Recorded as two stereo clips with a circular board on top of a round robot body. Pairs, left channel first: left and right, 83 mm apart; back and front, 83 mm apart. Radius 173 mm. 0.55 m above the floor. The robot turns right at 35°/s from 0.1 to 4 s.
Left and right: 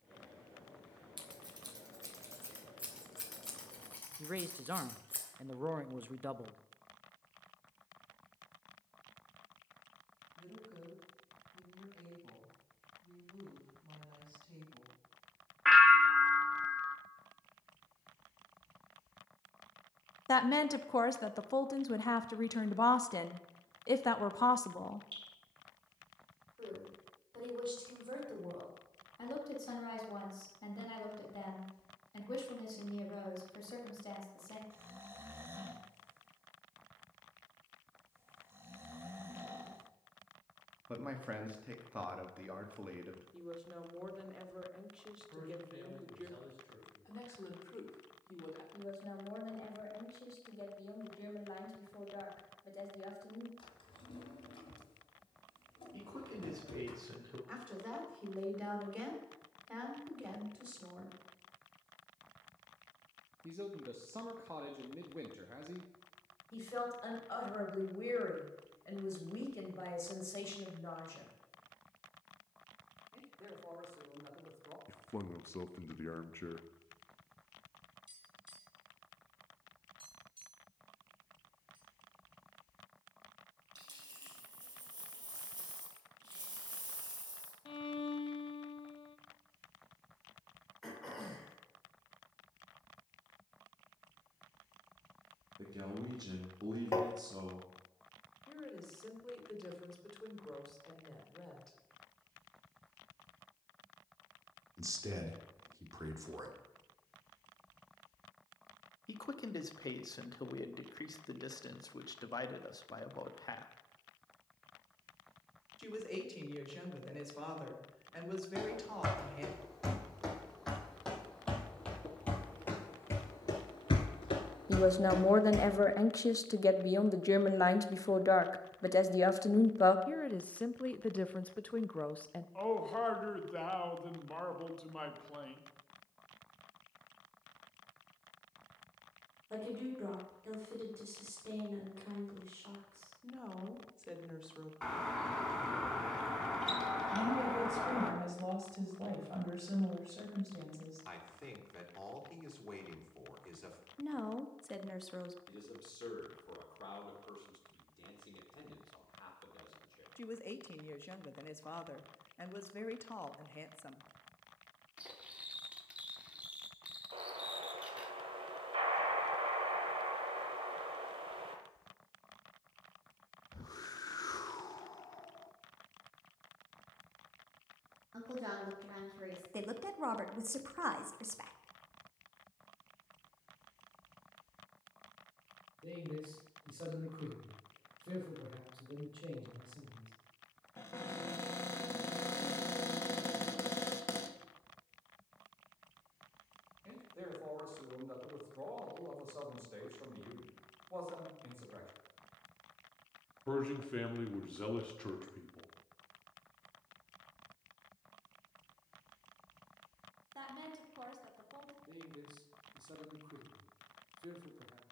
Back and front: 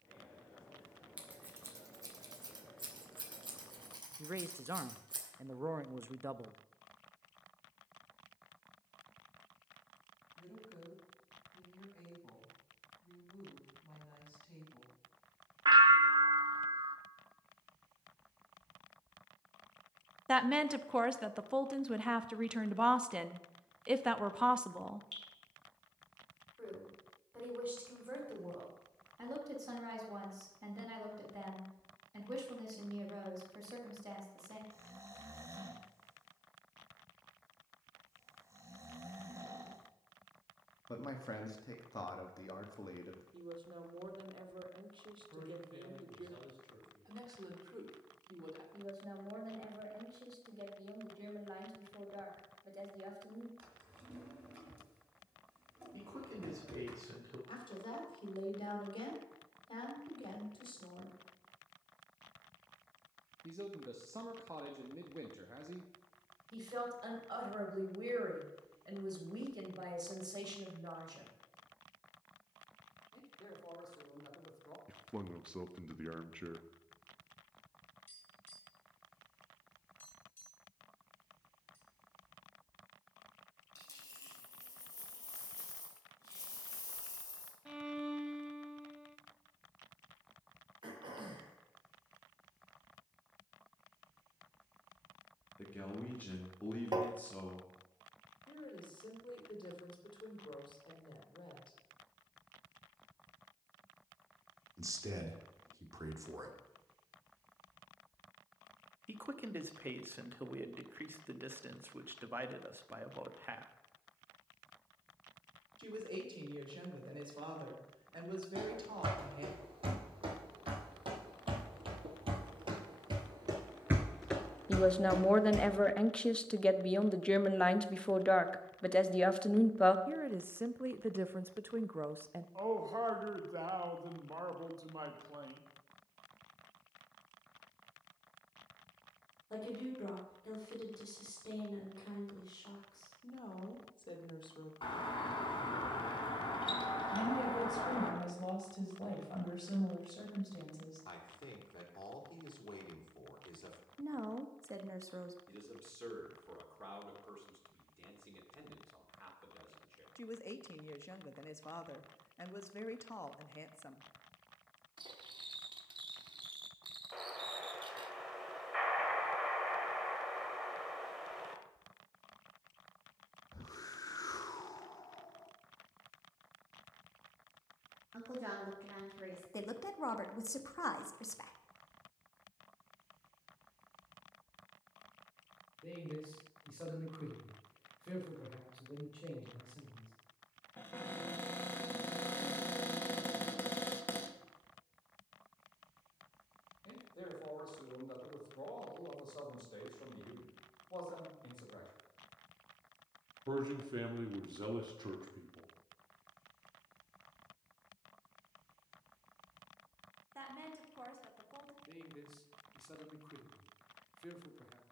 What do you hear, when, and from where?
1.2 s scissors: 75° right, 2.5 m; by 5.2 s 25° left, 2.5 m
4.2 s a man speaking: 35° right, 0.7 m
10.3 s a woman speaking: 115° right, 5.5 m
15.7 s a bell: straight ahead, 0.9 m
20.3 s a woman speaking: 75° left, 0.9 m
25.1 s dripping: 95° right, 4 m
26.6 s a woman speaking: 70° right, 3.5 m
29.2 s a woman speaking: 45° left, 3 m
34.7 s snoring: 40° right, 1.4 m
40.9 s a man speaking: 160° right, 1.5 m
43.3 s a woman speaking: 10° right, 1.7 m
45.3 s a man speaking: 25° left, 4 m
47.0 s a woman speaking: 40° left, 3 m
48.7 s a woman speaking: 40° left, 3.5 m
53.6 s a drawer: 70° left, 2 m
55.9 s a man speaking: 45° right, 2.5 m
57.5 s a woman speaking: 165° right, 3.5 m
63.4 s a man speaking: 40° right, 1.1 m
66.5 s a woman speaking: 35° left, 3 m
73.1 s a man speaking: 145° right, 2.5 m
74.9 s a man speaking: 70° left, 0.9 m
78.1 s tapping: 115° right, 5.5 m
83.8 s a dropped coin: 125° right, 2.5 m
87.7 s a violin: 80° left, 0.6 m
90.8 s throat clearing: straight ahead, 3.5 m
95.6 s a man speaking: 110° right, 2 m
96.9 s tapping: 35° left, 1.3 m
98.5 s a woman speaking: 175° left, 2.5 m
104.8 s a man speaking: 45° right, 2.0 m
109.1 s a man speaking: 60° left, 1.1 m
115.8 s a woman speaking: straight ahead, 3 m
118.5 s running footsteps: straight ahead, 3.5 m; by 125.7 s 145° left, 1.2 m
124.7 s a woman speaking: 105° left, 1.0 m
130.1 s a woman speaking: 35° left, 0.6 m
132.6 s a man speaking: 10° left, 1.4 m
139.5 s a woman speaking: 145° right, 3 m
143.2 s a woman speaking: 170° right, 2 m
144.8 s a doorbell: 175° left, 3 m
147.1 s a woman speaking: 140° right, 5 m
151.1 s a man speaking: 175° right, 2.5 m
154.0 s a woman speaking: 5° right, 1.5 m
155.5 s a man speaking: 55° left, 2 m
160.2 s a woman speaking: 140° left, 1.0 m
165.0 s cutlery clinking: 15° right, 1.1 m
167.1 s an explosion: 90° right, 0.6 m
173.5 s a whoosh: 135° left, 0.5 m
178.1 s a woman speaking: 55° right, 1.8 m
179.5 s a woman speaking: 140° right, 1.3 m
185.8 s a man speaking: 100° right, 3 m
190.8 s a cupboard door: 130° left, 1.4 m
196.8 s a man speaking: 150° right, 3.5 m
203.5 s a man speaking: 15° left, 1.8 m
210.3 s a woman speaking: 60° right, 2.5 m
211.9 s a man speaking: 95° right, 2 m